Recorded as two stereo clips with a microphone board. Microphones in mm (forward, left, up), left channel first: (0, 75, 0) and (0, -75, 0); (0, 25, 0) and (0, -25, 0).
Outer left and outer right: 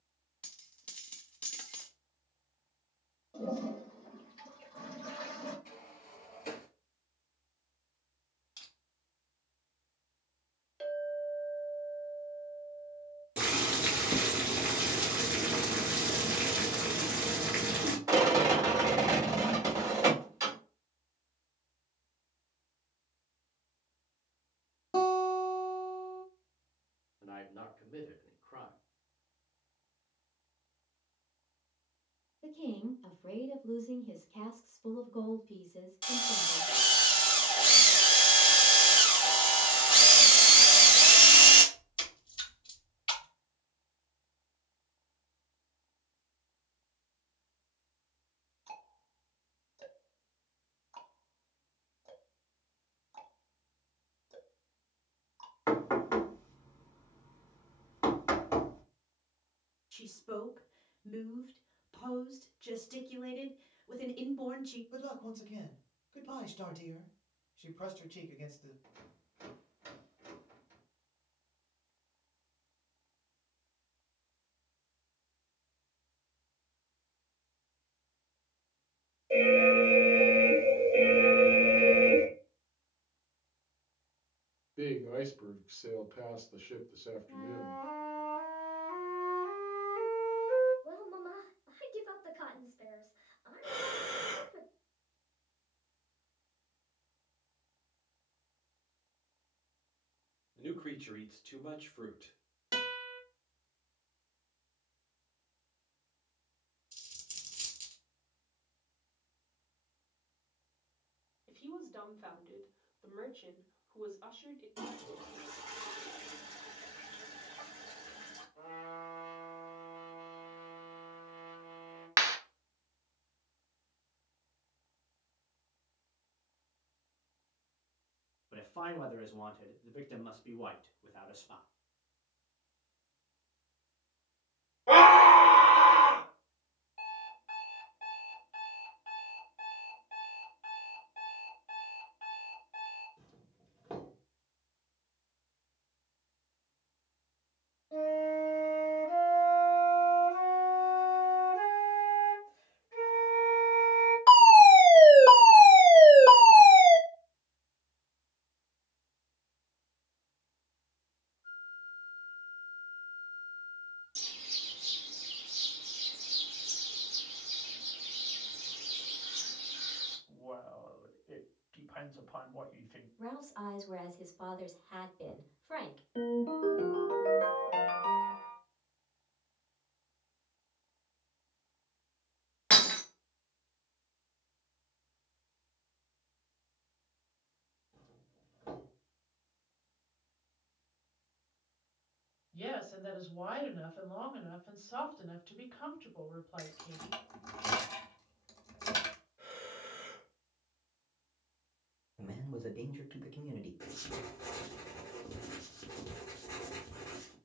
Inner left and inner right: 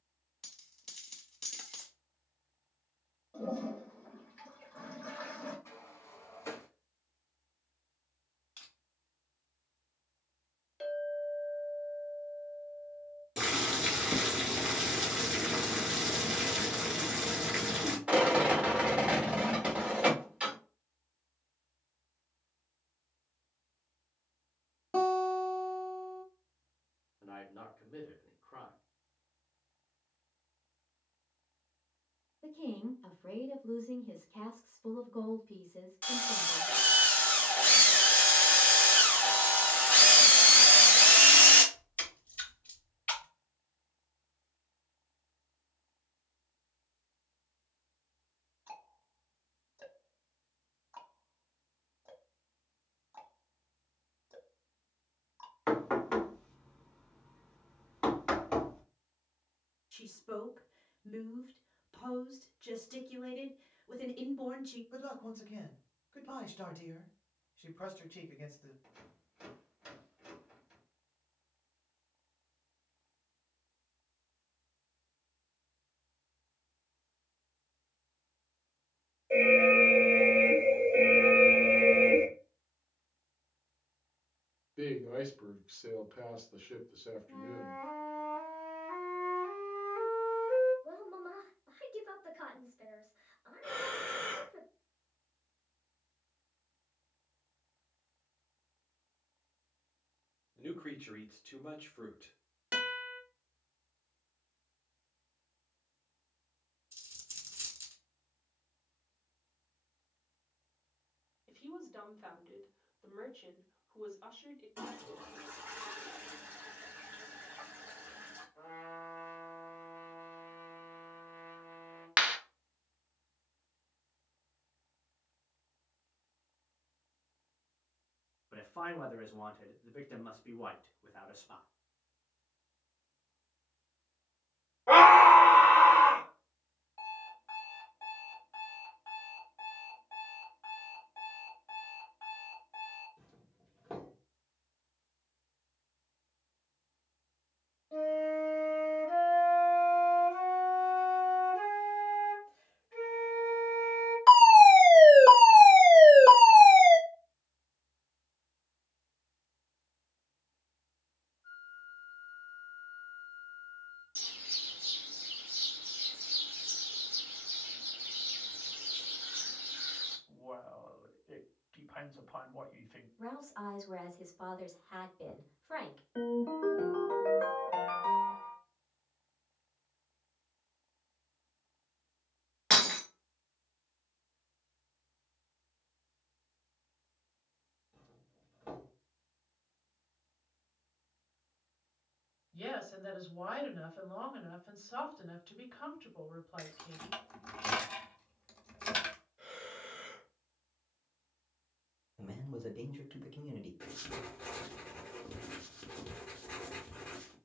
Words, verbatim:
And I had not committed any crime. The king, afraid of losing his casks full of gold pieces, consented. She spoke, moved, posed, gesticulated, with an inborn cheek. Good luck once again. Goodbye, Star dear. She pressed her cheek against the... Big icebergs sailed past the ship this afternoon. Well, Mama, I give up the cotton spares. I'm ready. The new creature eats too much fruit. If he was dumbfounded, the merchant, who was ushered in... But if fine weather is wanted, the victim must be white, without a spot. Well, it depends upon what you think. Ralph's eyes were as his father's had been, frank. Yes, and that is wide enough and long enough and soft enough to be comfortable, replied Katie. The man was a danger to the community.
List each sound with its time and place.
0.4 s a dropped coin: 10° left (ahead or behind), 0.7 m
3.3 s a toilet flushing: 35° left (ahead or behind), 1.2 m
5.7 s a sliding door: 85° left, 1.0 m
8.6 s crushing: 30° left (ahead or behind), 1.5 m
10.8 s a clink: centre (ahead or behind), 0.8 m
13.4 s boiling: 10° right (ahead or behind), 1.3 m
18.1 s a rattle: 20° right (ahead or behind), 1.0 m
24.9 s a guitar: 25° left (ahead or behind), 0.7 m
27.2 s a man speaking: 20° left (ahead or behind), 1.0 m
32.4 s a woman speaking: 45° left (ahead or behind), 1.1 m
36.0 s a drill: 35° left (ahead or behind), 0.8 m
41.7 s a splash: 35° left (ahead or behind), 0.5 m
48.7 s ticking: 45° right (ahead or behind), 0.8 m
55.7 s knocking: 15° left (ahead or behind), 1.0 m
59.9 s a woman speaking: centre (ahead or behind), 1.2 m
64.9 s a man speaking: 50° left (ahead or behind), 1.5 m
68.8 s a rattle: 15° right (ahead or behind), 1.3 m
79.3 s an alarm: 40° right (ahead or behind), 0.9 m
84.8 s a man speaking: 15° right (ahead or behind), 0.9 m
87.3 s a flute: 40° left (ahead or behind), 1.5 m
90.8 s a woman speaking: 20° right (ahead or behind), 1.5 m
93.6 s breathing: 25° left (ahead or behind), 1.7 m
100.6 s a man speaking: 30° left (ahead or behind), 0.9 m
102.7 s a guitar: 25° right (ahead or behind), 0.6 m
106.9 s a dropped coin: 60° right (ahead or behind), 0.7 m
111.5 s a woman speaking: 10° right (ahead or behind), 1.6 m
114.8 s a toilet flushing: 40° right (ahead or behind), 0.9 m
118.5 s a trumpet: 55° left (ahead or behind), 1.1 m
122.2 s a clap: 20° right (ahead or behind), 0.5 m
128.5 s a man speaking: 45° left (ahead or behind), 1.1 m
134.9 s a scream: 50° left (ahead or behind), 1.5 m
137.0 s an alarm clock: 60° left (ahead or behind), 1.4 m
143.2 s a doorbell: centre (ahead or behind), 1.1 m
147.9 s a flute: 25° left (ahead or behind), 1.1 m
154.3 s a fire alarm: 15° left (ahead or behind), 1.8 m
161.4 s a flute: 40° left (ahead or behind), 1.1 m
164.2 s a bird: 45° right (ahead or behind), 1.3 m
170.3 s a man speaking: 10° left (ahead or behind), 2 m
173.2 s a woman speaking: centre (ahead or behind), 1.9 m
176.2 s a ringtone: 55° left (ahead or behind), 0.9 m
182.7 s breaking glass: 10° left (ahead or behind), 0.9 m
187.9 s a doorbell: 25° right (ahead or behind), 1.6 m
192.5 s a woman speaking: 10° left (ahead or behind), 2 m
196.6 s keys jangling: 25° left (ahead or behind), 0.6 m
199.4 s breathing: 15° right (ahead or behind), 0.9 m
202.2 s a man speaking: 10° right (ahead or behind), 1.1 m
203.8 s writing: 20° left (ahead or behind), 0.9 m